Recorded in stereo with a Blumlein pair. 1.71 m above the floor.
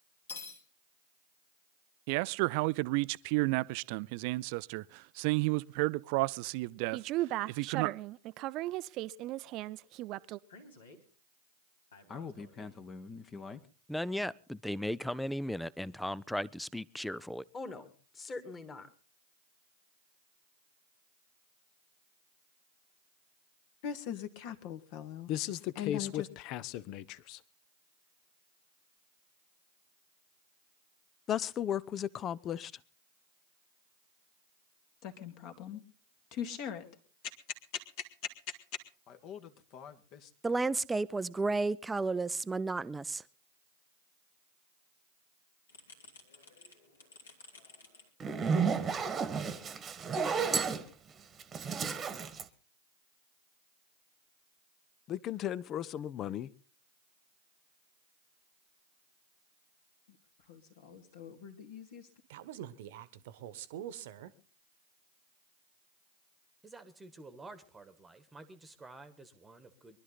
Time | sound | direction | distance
0.3 | cutlery clinking | 65° left | 2.5 m
2.1 | a man speaking | 45° right | 0.5 m
6.9 | a woman speaking | 35° right | 0.6 m
10.5 | a man speaking | 70° left | 3.5 m
12.1 | a man speaking | 25° left | 1.1 m
13.9 | a man speaking | 5° left | 0.5 m
17.5 | a woman speaking | 20° left | 2 m
23.8 | a woman speaking | 45° left | 1.6 m
25.3 | a man speaking | 40° left | 0.8 m
31.3 | a woman speaking | 30° left | 0.6 m
35.0 | a woman speaking | 40° left | 2.5 m
37.2 | ticking | 45° left | 2.0 m
39.1 | a man speaking | 35° left | 1.6 m
40.4 | a woman speaking | 10° right | 0.6 m
45.7 | a bell | 65° left | 2.5 m
48.2 | a zipper | 20° right | 1.4 m
55.1 | a man speaking | 30° left | 0.7 m
60.1 | a woman speaking | 60° left | 2.5 m
62.3 | a woman speaking | 55° right | 1.2 m
66.6 | a man speaking | 10° right | 1.5 m